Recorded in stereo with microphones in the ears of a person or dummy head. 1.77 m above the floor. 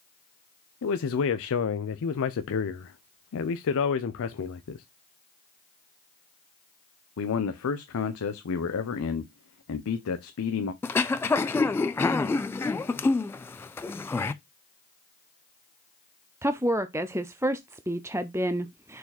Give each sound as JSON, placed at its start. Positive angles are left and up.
{"t": 0.8, "sound": "a man speaking", "side_deg": 80, "distance_m": 0.8}
{"t": 7.2, "sound": "a man speaking", "side_deg": 85, "distance_m": 1.2}
{"t": 10.8, "sound": "throat clearing", "side_deg": 10, "distance_m": 0.5}
{"t": 16.4, "sound": "a woman speaking", "side_deg": -10, "distance_m": 0.5}